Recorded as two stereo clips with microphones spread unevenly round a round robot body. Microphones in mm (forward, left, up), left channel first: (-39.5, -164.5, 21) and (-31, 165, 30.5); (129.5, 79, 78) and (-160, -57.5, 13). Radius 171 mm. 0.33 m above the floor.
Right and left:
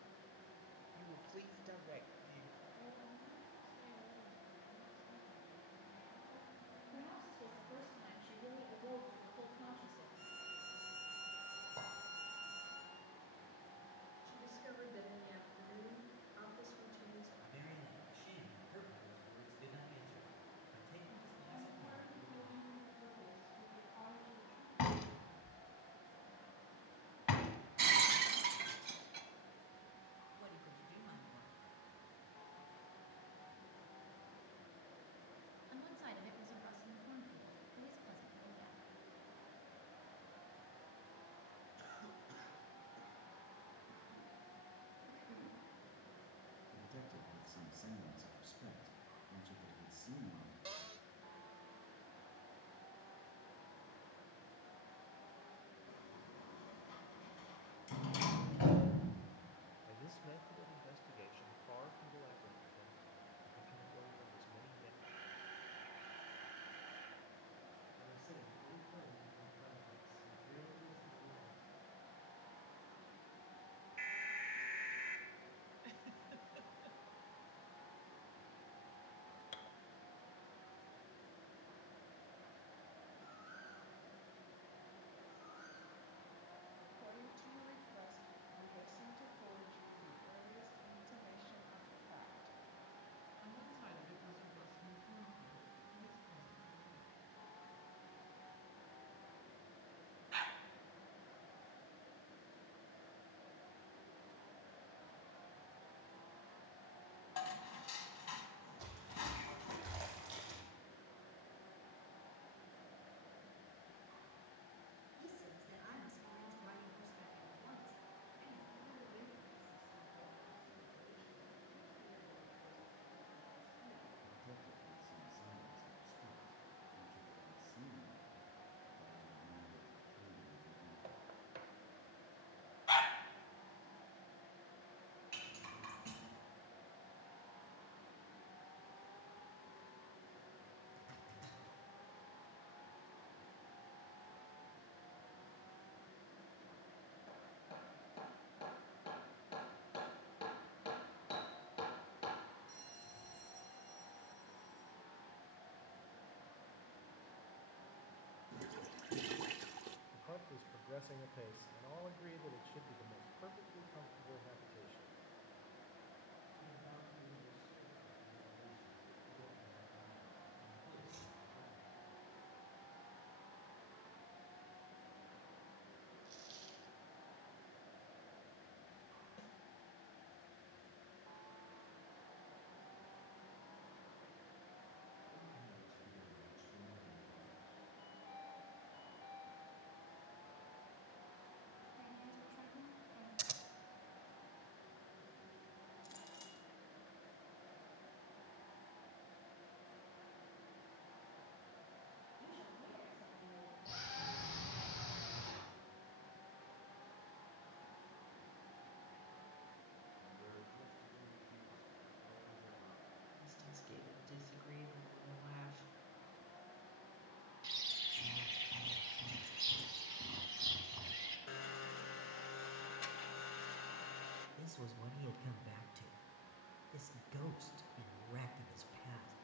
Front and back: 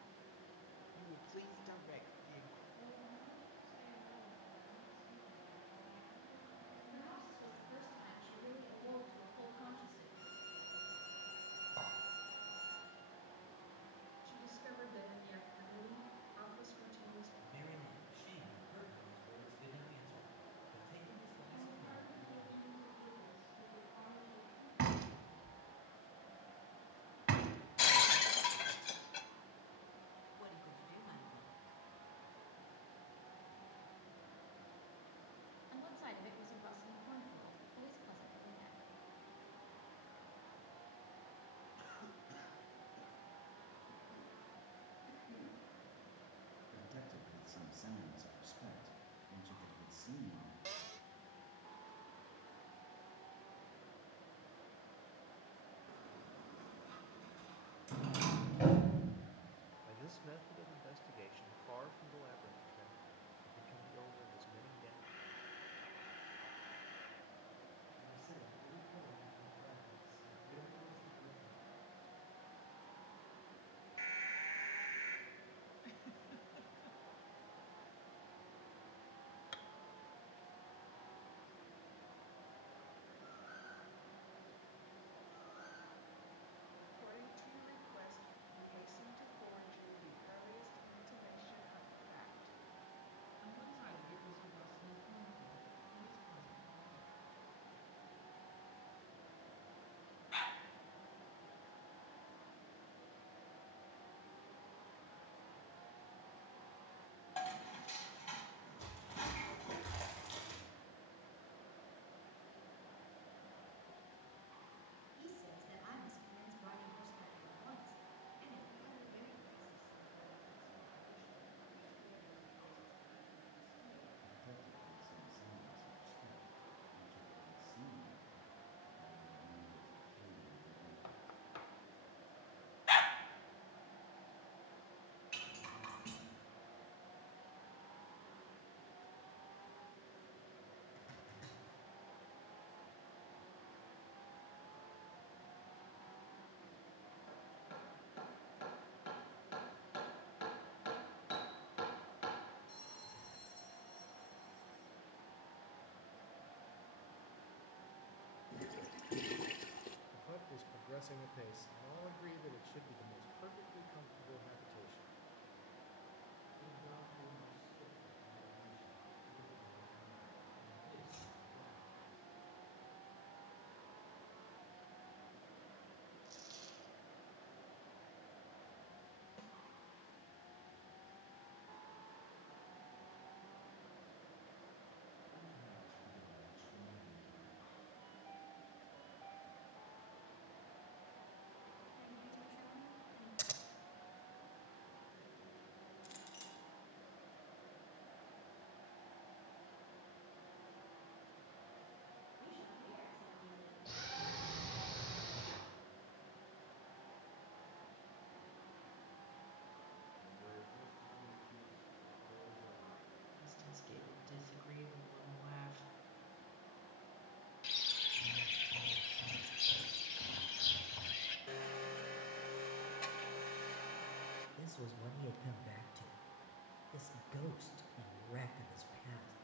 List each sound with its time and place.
0.9 s a woman speaking: 105° left, 0.9 m; by 2.7 s 20° left, 1.7 m
2.8 s a woman speaking: 20° right, 5 m
6.9 s a woman speaking: straight ahead, 6 m
10.2 s a violin: 55° right, 3.5 m
11.8 s a clink: 145° left, 5.5 m
14.2 s a woman speaking: 145° left, 4.5 m
17.4 s a man speaking: 95° left, 7 m
21.5 s a woman speaking: 5° right, 8.5 m
24.8 s a door slam: 105° right, 1.7 m
27.8 s breaking glass: 25° left, 0.8 m
30.4 s a woman speaking: 40° left, 1.7 m
35.7 s a woman speaking: 35° left, 1.8 m
41.8 s a cough: 85° left, 4 m
46.7 s a man speaking: 135° left, 3 m
50.6 s a cupboard door: 160° left, 0.7 m
55.9 s a sliding door: 105° right, 0.8 m
57.9 s a sliding door: 45° right, 7.5 m
59.9 s a man speaking: 90° right, 0.8 m
65.0 s a camera shutter: 60° left, 1.5 m
68.0 s a man speaking: 5° right, 5 m
74.0 s an alarm: 115° left, 2.0 m
75.8 s a giggle: 90° left, 0.7 m
79.5 s dishes clattering: 35° right, 0.7 m
83.2 s a bird: 30° right, 5.5 m
86.8 s a woman speaking: 15° left, 1.8 m
93.4 s a woman speaking: 160° left, 3.5 m
100.3 s a dog barking: 65° left, 1.7 m
107.4 s dishes clattering: 50° right, 1.6 m
108.8 s a crack: 95° left, 6 m
115.2 s a woman speaking: 150° left, 4.5 m
118.7 s a woman speaking: 10° left, 3.5 m
124.2 s a man speaking: 150° left, 7 m
131.1 s knocking: 35° left, 0.8 m
132.9 s a dog barking: 15° right, 0.9 m
135.3 s a rattle: 115° left, 6 m
141.0 s a zipper: 80° left, 4.5 m
147.3 s hammering: 15° right, 5.5 m
152.7 s a bell: 100° left, 4.5 m
158.5 s a toilet flushing: 90° left, 0.7 m
160.1 s a man speaking: 15° right, 0.9 m
166.5 s a man speaking: 20° right, 8.5 m
171.1 s chopping: 45° left, 1.7 m
176.2 s a dropped coin: 125° left, 1.7 m
179.4 s a snare drum: 35° right, 1.4 m
185.3 s a man speaking: 10° right, 5.5 m
188.0 s a chime: 60° right, 3.5 m
192.0 s a woman speaking: 5° left, 2.5 m
193.4 s scissors: 115° left, 1.0 m
196.0 s a clink: 15° right, 1.5 m
202.4 s a woman speaking: 10° right, 9 m
203.8 s a scream: 50° right, 8.5 m
210.2 s a man speaking: 105° left, 3 m
213.3 s a woman speaking: 145° left, 3.5 m
217.6 s a bird: 10° left, 1.0 m
221.5 s a blender: 45° right, 0.9 m
224.6 s a man speaking: 80° left, 1.1 m